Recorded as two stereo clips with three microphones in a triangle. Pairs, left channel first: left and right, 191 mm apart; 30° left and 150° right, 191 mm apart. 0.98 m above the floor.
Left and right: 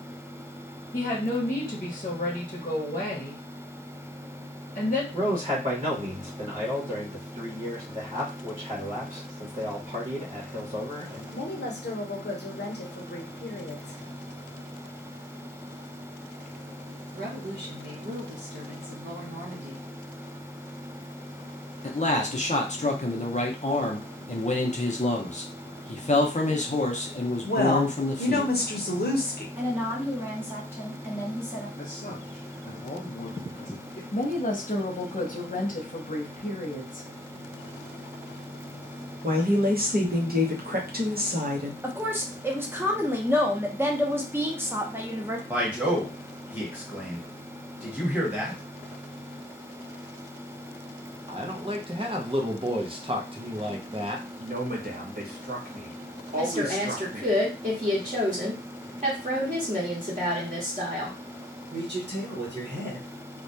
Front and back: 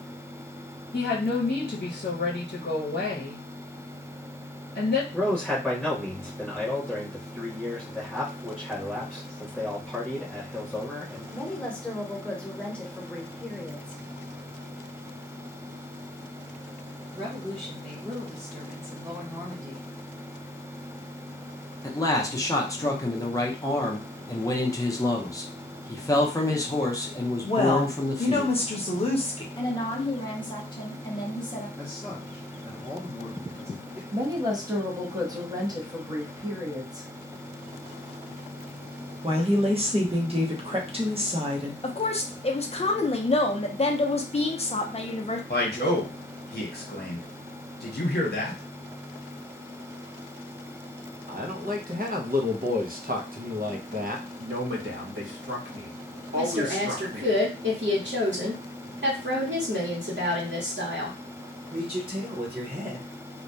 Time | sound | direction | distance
0.9 | a woman speaking | 50° left | 0.7 m
5.1 | a man speaking | 65° right | 1.1 m
11.3 | a woman speaking | 115° left | 0.8 m
17.1 | a woman speaking | 80° right | 0.8 m
21.8 | a man speaking | 90° left | 0.6 m
27.4 | a woman speaking | 80° left | 0.8 m
29.6 | a woman speaking | 20° right | 0.7 m
31.8 | a man speaking | 130° left | 0.7 m
34.1 | a woman speaking | 140° left | 0.8 m
39.2 | a woman speaking | 95° right | 0.7 m
41.8 | a woman speaking | 20° right | 0.5 m
45.5 | a man speaking | 10° right | 1.0 m
51.3 | a man speaking | 145° right | 0.5 m
54.4 | a man speaking | 130° right | 1.0 m
56.4 | a woman speaking | 140° right | 0.9 m
61.7 | a man speaking | 95° right | 1.2 m